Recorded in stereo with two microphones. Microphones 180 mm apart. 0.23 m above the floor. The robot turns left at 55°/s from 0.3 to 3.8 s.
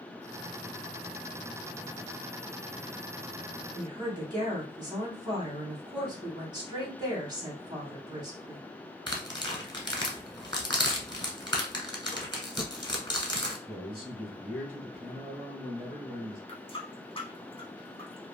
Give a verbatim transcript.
We heard the garret was on fire, and of course we went straight there, said Father briskly. Yeah, this would get weird to the piano alone and everyone is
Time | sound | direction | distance
3.7 | a woman speaking | 20° right (ahead or behind) | 1.7 m
9.1 | tearing paper | 25° left (ahead or behind) | 0.8 m
13.7 | a man speaking | 30° right (ahead or behind) | 1.7 m
16.5 | a running tap | 30° left (ahead or behind) | 1.0 m